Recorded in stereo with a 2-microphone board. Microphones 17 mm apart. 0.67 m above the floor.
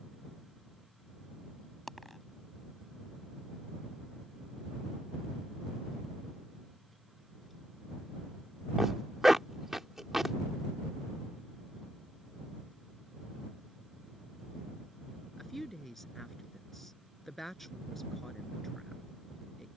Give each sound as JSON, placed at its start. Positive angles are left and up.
{"t": 1.9, "sound": "a dropped coin", "side_deg": 10}
{"t": 8.8, "sound": "a zipper", "side_deg": -20}
{"t": 15.4, "sound": "a woman speaking", "side_deg": 10}